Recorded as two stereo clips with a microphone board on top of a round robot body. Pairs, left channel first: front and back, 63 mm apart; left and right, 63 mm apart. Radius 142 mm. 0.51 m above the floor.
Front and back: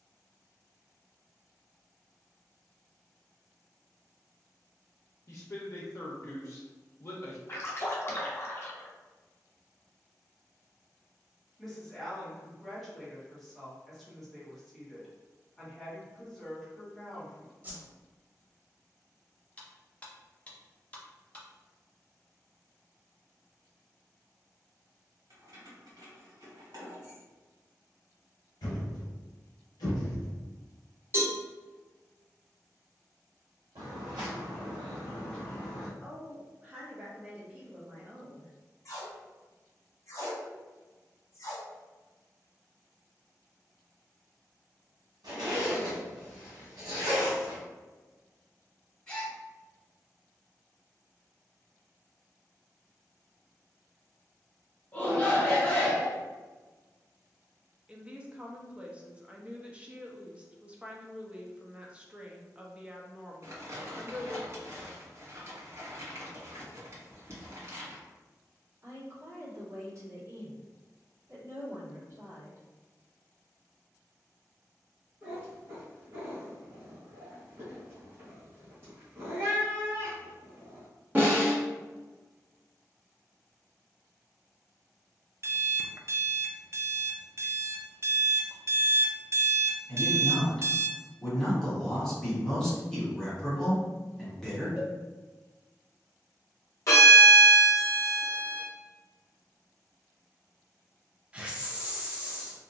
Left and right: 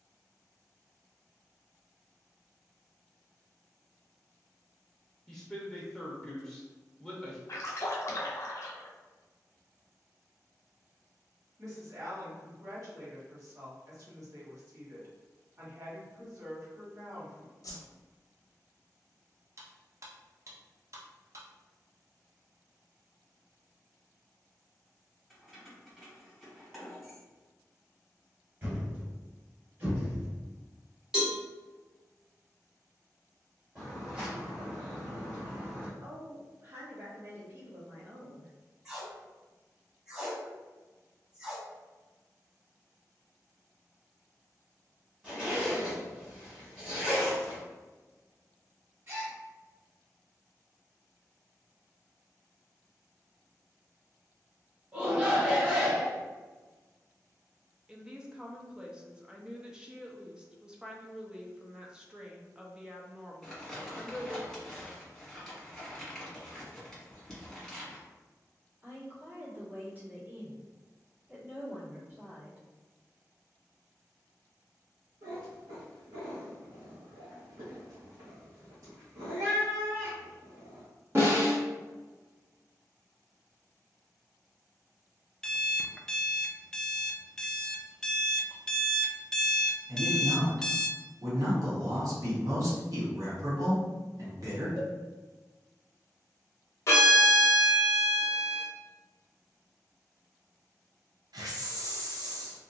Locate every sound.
5.3 s a man speaking: straight ahead, 0.9 m
7.5 s a splash: 50° left, 0.7 m
11.6 s a woman speaking: 85° right, 1.6 m
17.6 s a whoosh: 120° left, 0.7 m
19.6 s cutlery clinking: 65° right, 0.8 m
25.3 s keys jangling: 175° right, 1.8 m
28.6 s a thud: 30° right, 0.5 m
31.1 s a cowbell: 165° right, 1.7 m
33.8 s footsteps: 170° right, 1.4 m; by 35.9 s 20° right, 0.7 m
36.0 s a woman speaking: 120° right, 0.8 m
38.9 s tape being pulled: 20° right, 1.2 m
45.2 s a zipper: 170° right, 1.4 m
49.1 s a gasp: 70° right, 1.5 m
54.9 s a shout: 45° right, 0.9 m
57.9 s a woman speaking: 145° right, 0.7 m
63.4 s crumpling: 170° left, 1.7 m
68.8 s a woman speaking: 150° right, 1.5 m
75.2 s a cat meowing: 125° right, 0.8 m
81.2 s a snare drum: 125° right, 1.5 m
85.4 s an alarm clock: 165° left, 0.5 m
89.9 s a man speaking: 80° right, 1.5 m
94.8 s a cowbell: 115° right, 1.1 m
96.9 s a violin: 45° left, 0.7 m
101.3 s a hiss: 110° right, 0.6 m